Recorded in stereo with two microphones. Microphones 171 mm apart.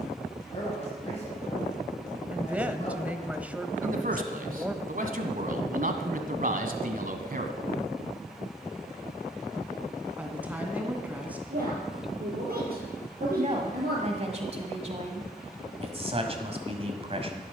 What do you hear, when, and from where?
0.4 s a man speaking: 35° left (ahead or behind), 8 m
2.3 s a woman speaking: 10° right (ahead or behind), 0.9 m
3.8 s a man speaking: 55° right (ahead or behind), 1.6 m
10.2 s a woman speaking: 10° right (ahead or behind), 2.5 m
11.5 s a woman speaking: 60° right (ahead or behind), 6.5 m
13.4 s a woman speaking: 40° right (ahead or behind), 1.5 m
15.8 s a man speaking: 35° right (ahead or behind), 1.8 m